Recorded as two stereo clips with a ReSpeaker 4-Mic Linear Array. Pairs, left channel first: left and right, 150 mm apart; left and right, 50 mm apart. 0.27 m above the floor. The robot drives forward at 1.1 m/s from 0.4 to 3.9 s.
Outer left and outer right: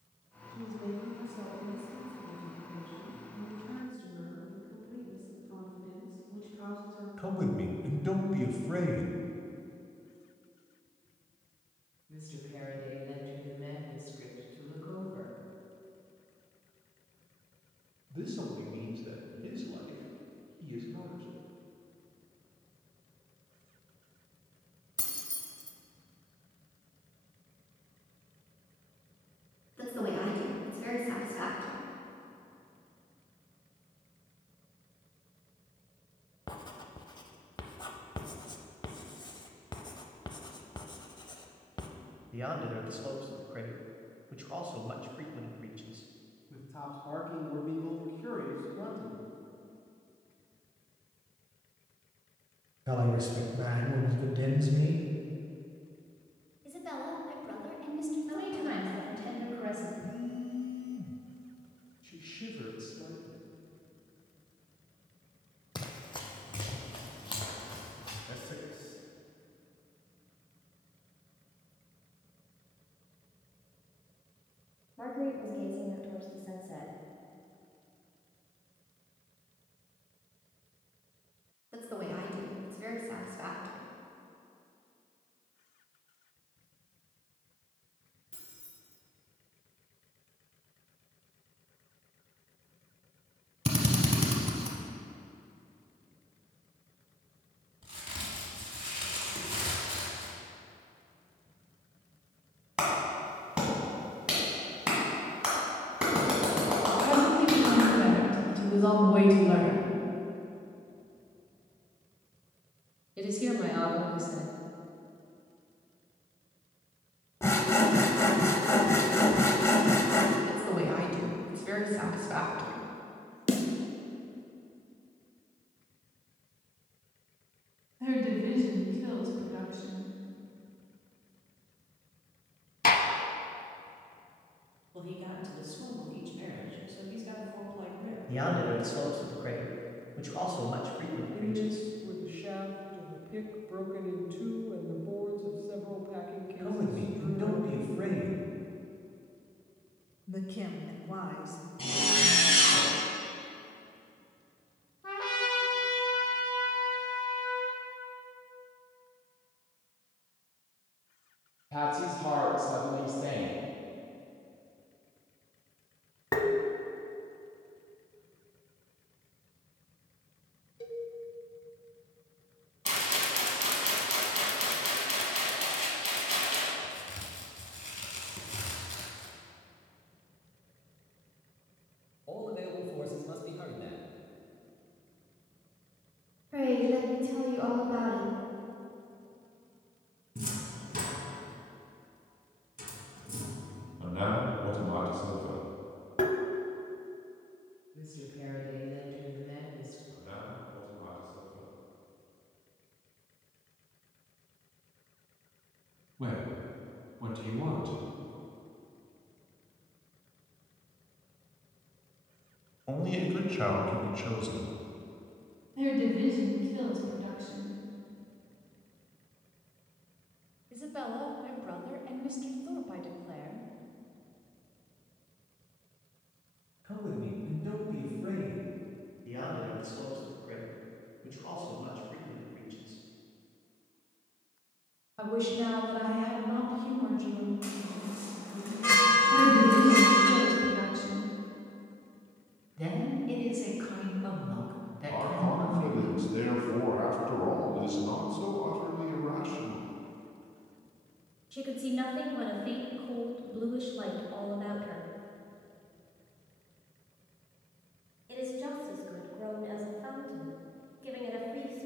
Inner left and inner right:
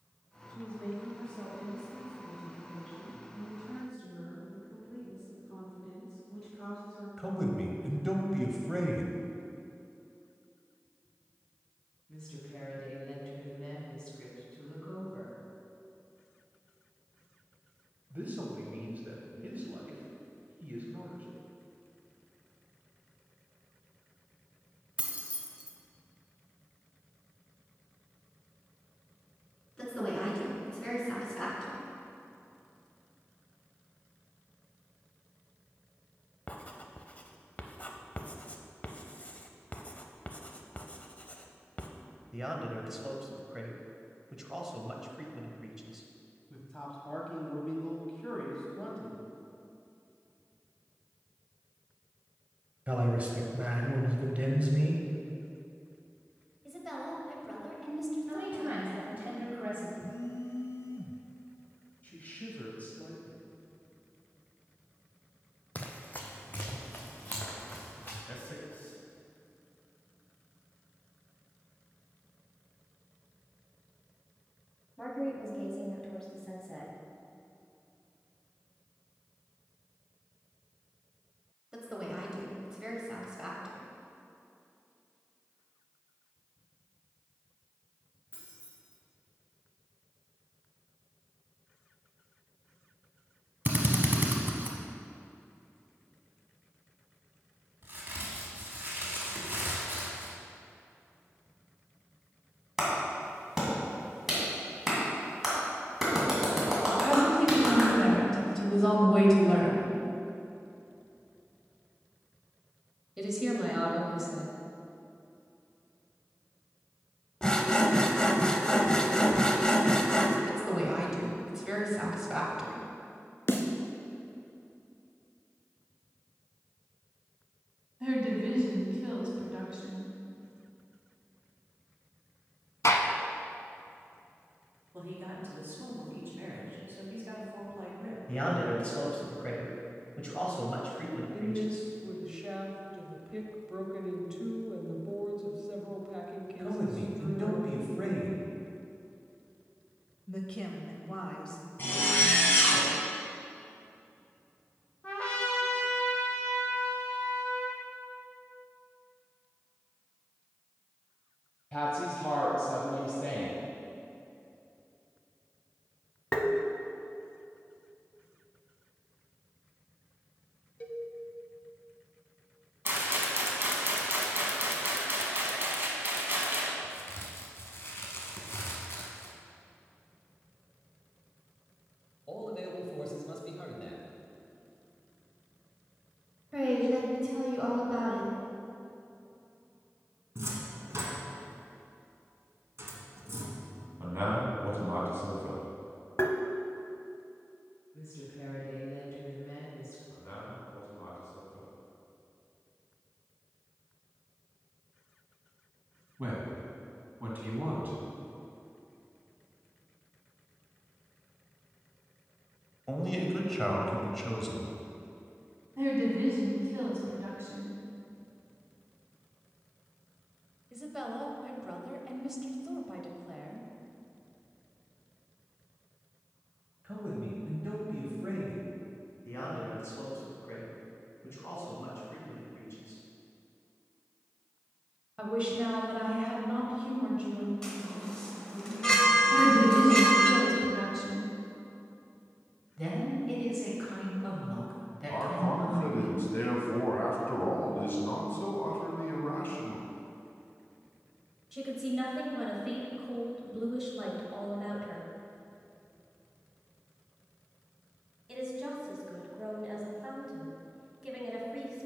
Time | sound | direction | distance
0.5 | a woman speaking | 25° left (ahead or behind) | 1.2 m
7.2 | a man speaking | centre (ahead or behind) | 1.1 m
12.1 | a woman speaking | 15° left (ahead or behind) | 2.5 m
18.1 | a man speaking | 35° right (ahead or behind) | 1.3 m
25.0 | keys jangling | 25° right (ahead or behind) | 0.8 m
29.8 | a woman speaking | 10° left (ahead or behind) | 2.5 m
36.5 | writing | 30° left (ahead or behind) | 0.5 m
42.3 | a man speaking | 10° right (ahead or behind) | 0.9 m
46.5 | a man speaking | 20° left (ahead or behind) | 1.5 m
52.9 | a man speaking | 30° right (ahead or behind) | 1.0 m
56.6 | a woman speaking | centre (ahead or behind) | 1.3 m
58.3 | a woman speaking | 35° right (ahead or behind) | 1.2 m
60.0 | a phone buzzing | 75° left (ahead or behind) | 0.7 m
62.0 | a woman speaking | 30° left (ahead or behind) | 1.4 m
65.8 | running footsteps | 30° left (ahead or behind) | 0.6 m
68.3 | a man speaking | 35° left (ahead or behind) | 1.5 m
75.0 | a woman speaking | 10° left (ahead or behind) | 1.8 m
81.7 | a woman speaking | 15° right (ahead or behind) | 1.3 m
88.3 | keys jangling | 50° left (ahead or behind) | 2.5 m
93.7 | a drill | 40° right (ahead or behind) | 0.9 m
97.8 | a crack | 40° right (ahead or behind) | 2 m
102.8 | a clap | 5° right (ahead or behind) | 2 m
106.9 | a woman speaking | 10° left (ahead or behind) | 1.5 m
113.2 | a woman speaking | 5° right (ahead or behind) | 1.2 m
117.4 | sawing | 20° left (ahead or behind) | 0.6 m
120.5 | a woman speaking | 10° right (ahead or behind) | 1.0 m
123.5 | a snare drum | 55° left (ahead or behind) | 0.8 m
128.0 | a woman speaking | 20° right (ahead or behind) | 1.8 m
132.8 | a gunshot | 75° left (ahead or behind) | 0.6 m
134.9 | a woman speaking | 45° right (ahead or behind) | 1.8 m
138.3 | a man speaking | 25° left (ahead or behind) | 1.5 m
141.3 | a woman speaking | 10° right (ahead or behind) | 0.9 m
146.6 | a man speaking | 5° right (ahead or behind) | 1.6 m
150.3 | a woman speaking | 20° left (ahead or behind) | 0.9 m
151.8 | a zipper | 40° left (ahead or behind) | 1.9 m
155.0 | a trumpet | 30° left (ahead or behind) | 1.8 m
161.7 | a woman speaking | 25° left (ahead or behind) | 1.1 m
166.3 | tapping | 25° left (ahead or behind) | 0.7 m
170.8 | a cowbell | 35° left (ahead or behind) | 0.7 m
172.8 | a rattle | 50° right (ahead or behind) | 1.2 m
176.8 | a crack | 55° left (ahead or behind) | 1.1 m
182.3 | a man speaking | 15° left (ahead or behind) | 1.0 m
186.5 | a woman speaking | 15° right (ahead or behind) | 1.4 m
190.3 | a cupboard door | 65° right (ahead or behind) | 1.4 m
194.0 | a man speaking | 55° right (ahead or behind) | 2 m
196.2 | tapping | 55° left (ahead or behind) | 0.6 m
197.9 | a woman speaking | 65° left (ahead or behind) | 2.5 m
200.1 | a man speaking | 55° left (ahead or behind) | 2.5 m
206.2 | a man speaking | 35° right (ahead or behind) | 1.8 m
212.9 | a man speaking | 5° left (ahead or behind) | 1.0 m
215.8 | a woman speaking | 50° right (ahead or behind) | 2 m
220.7 | a woman speaking | 10° right (ahead or behind) | 0.9 m
226.8 | a man speaking | 30° right (ahead or behind) | 1.7 m
229.2 | a man speaking | 60° left (ahead or behind) | 2 m
235.2 | a woman speaking | 25° right (ahead or behind) | 1.4 m
237.6 | a chime | 15° left (ahead or behind) | 1.2 m
239.3 | a woman speaking | 5° left (ahead or behind) | 2 m
242.8 | a woman speaking | centre (ahead or behind) | 1.5 m
245.1 | a man speaking | 45° left (ahead or behind) | 1.3 m
251.5 | a woman speaking | 5° right (ahead or behind) | 1.1 m
258.3 | a woman speaking | 15° right (ahead or behind) | 1.5 m